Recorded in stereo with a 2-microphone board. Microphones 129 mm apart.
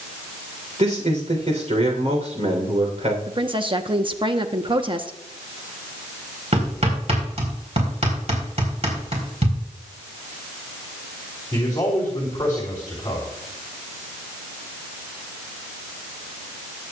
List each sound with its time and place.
0.8 s a man speaking: 60° right (ahead or behind), 3 m
3.3 s a woman speaking: 40° right (ahead or behind), 0.9 m
6.5 s hammering: 55° right (ahead or behind), 3.5 m
11.5 s a man speaking: 30° left (ahead or behind), 3.5 m